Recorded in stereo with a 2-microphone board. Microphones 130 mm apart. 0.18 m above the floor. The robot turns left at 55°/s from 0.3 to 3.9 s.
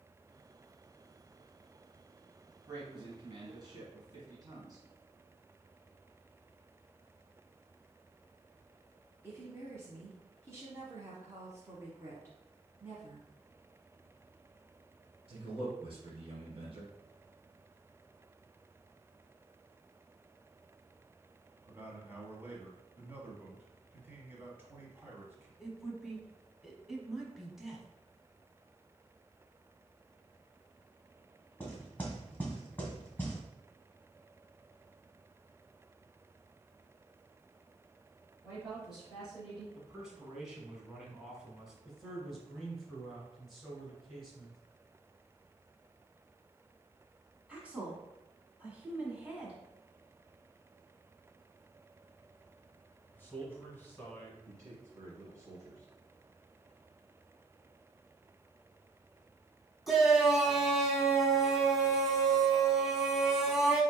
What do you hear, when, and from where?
2.7 s a man speaking: 55° right, 1.3 m; by 4.8 s 125° right, 1.3 m
9.2 s a woman speaking: 25° right (ahead or behind), 1.1 m
15.3 s a man speaking: 45° right (ahead or behind), 2.0 m
21.7 s a man speaking: 15° right (ahead or behind), 1.2 m
25.6 s a woman speaking: centre (ahead or behind), 1.0 m
31.6 s knocking: 15° left (ahead or behind), 1.5 m
38.4 s a woman speaking: 5° right (ahead or behind), 2.5 m
39.8 s a man speaking: 5° right (ahead or behind), 1.5 m
41.9 s a man speaking: centre (ahead or behind), 2 m
47.5 s a woman speaking: 10° right (ahead or behind), 1.5 m
53.1 s a man speaking: 15° left (ahead or behind), 1.1 m
54.5 s a man speaking: 25° right (ahead or behind), 1.2 m
59.9 s a shout: centre (ahead or behind), 1.0 m